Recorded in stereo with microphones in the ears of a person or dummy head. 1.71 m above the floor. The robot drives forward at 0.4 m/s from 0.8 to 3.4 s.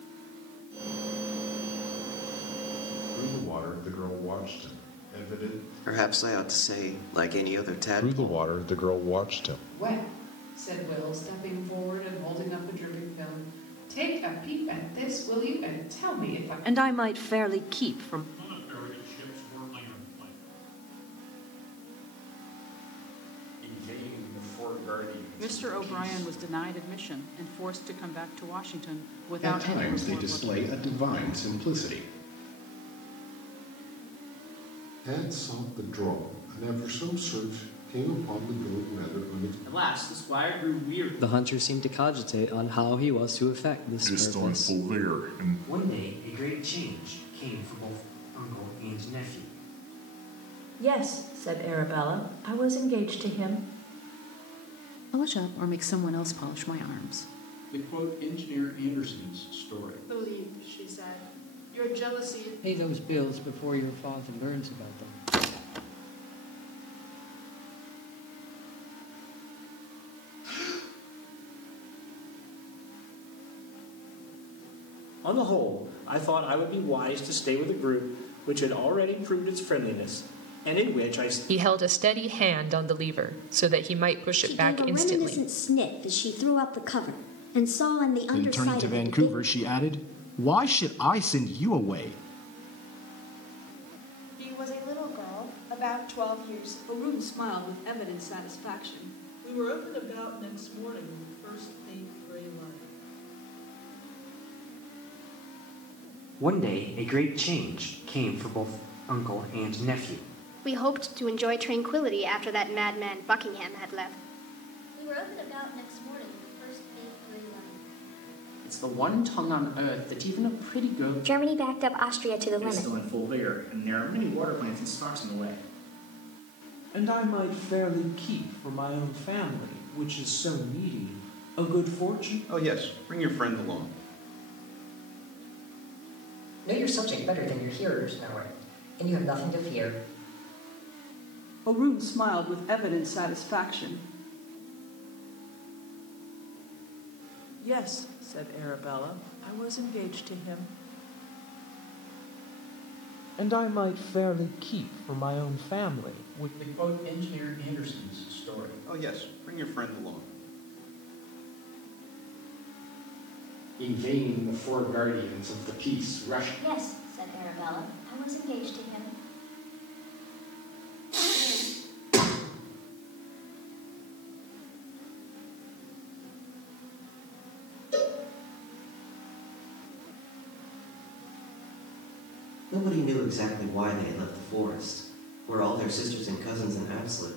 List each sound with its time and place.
3.1 s a man speaking: 70° left (ahead or behind), 3 m
5.9 s a man speaking: 70° left (ahead or behind), 1.3 m
8.0 s a man speaking: 35° left (ahead or behind), 0.6 m
9.7 s a woman speaking: 40° left (ahead or behind), 7 m
16.6 s a woman speaking: centre (ahead or behind), 0.7 m
18.3 s a man speaking: 90° left, 9 m
23.6 s a man speaking: 15° left (ahead or behind), 7 m
25.4 s a woman speaking: centre (ahead or behind), 1.4 m
29.4 s a man speaking: 45° left (ahead or behind), 1.7 m
35.0 s a man speaking: 15° left (ahead or behind), 5.5 m
39.6 s a man speaking: 70° left (ahead or behind), 3 m
41.2 s a man speaking: 80° left, 0.6 m
44.0 s a man speaking: 45° right (ahead or behind), 1.0 m
45.7 s a man speaking: 80° left, 3 m
50.8 s a woman speaking: 15° right (ahead or behind), 1.8 m
55.1 s a woman speaking: 55° left (ahead or behind), 0.6 m
57.7 s a man speaking: 55° left (ahead or behind), 5 m
60.1 s a woman speaking: 65° left (ahead or behind), 4 m
62.6 s a man speaking: 35° left (ahead or behind), 1.2 m
65.3 s tearing paper: 5° right (ahead or behind), 0.8 m
70.4 s a gasp: 75° left (ahead or behind), 8 m
75.2 s a man speaking: 75° left (ahead or behind), 2.5 m
81.5 s a woman speaking: 40° right (ahead or behind), 0.7 m
84.4 s a woman speaking: 80° left, 1.0 m
88.3 s a man speaking: 20° left (ahead or behind), 0.8 m
94.4 s a woman speaking: 65° left (ahead or behind), 3.5 m
96.9 s a woman speaking: 75° left (ahead or behind), 3.5 m
99.4 s a woman speaking: 85° left, 7.5 m
106.4 s a man speaking: 5° left (ahead or behind), 1.1 m
110.7 s a woman speaking: centre (ahead or behind), 0.9 m
115.0 s a woman speaking: 70° left (ahead or behind), 5 m
118.7 s a woman speaking: 25° left (ahead or behind), 2.5 m
121.2 s a woman speaking: 10° right (ahead or behind), 1.2 m
122.6 s a man speaking: 35° right (ahead or behind), 4 m
126.9 s a woman speaking: 30° left (ahead or behind), 1.7 m
132.5 s a man speaking: 5° left (ahead or behind), 2 m
136.7 s a man speaking: 90° left, 8 m
141.7 s a woman speaking: 20° left (ahead or behind), 1.3 m
147.6 s a woman speaking: 70° left (ahead or behind), 1.7 m
153.4 s a woman speaking: 30° left (ahead or behind), 0.6 m
156.6 s a man speaking: 80° left, 8.5 m
158.9 s a man speaking: 15° left (ahead or behind), 2 m
163.8 s a man speaking: 25° left (ahead or behind), 4 m
166.6 s a woman speaking: 85° left, 8.5 m
171.1 s breathing: 10° left (ahead or behind), 4.5 m
177.9 s a cowbell: 10° left (ahead or behind), 8.5 m
182.7 s a man speaking: 55° left (ahead or behind), 6 m